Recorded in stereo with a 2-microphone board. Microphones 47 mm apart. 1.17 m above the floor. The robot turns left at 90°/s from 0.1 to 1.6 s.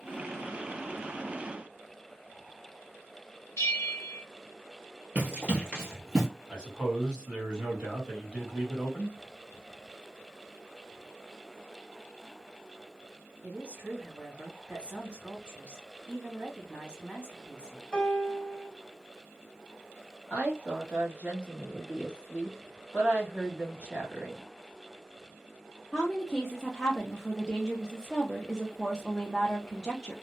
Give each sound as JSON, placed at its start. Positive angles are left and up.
{"t": 3.6, "sound": "a bell", "side_deg": 80, "distance_m": 0.6}
{"t": 5.2, "sound": "running footsteps", "side_deg": -30, "distance_m": 1.4}
{"t": 6.5, "sound": "a man speaking", "side_deg": -20, "distance_m": 1.5}
{"t": 13.4, "sound": "a woman speaking", "side_deg": -25, "distance_m": 1.5}
{"t": 17.9, "sound": "a piano", "side_deg": -15, "distance_m": 1.6}
{"t": 20.3, "sound": "a woman speaking", "side_deg": -25, "distance_m": 1.5}
{"t": 25.9, "sound": "a woman speaking", "side_deg": 10, "distance_m": 0.6}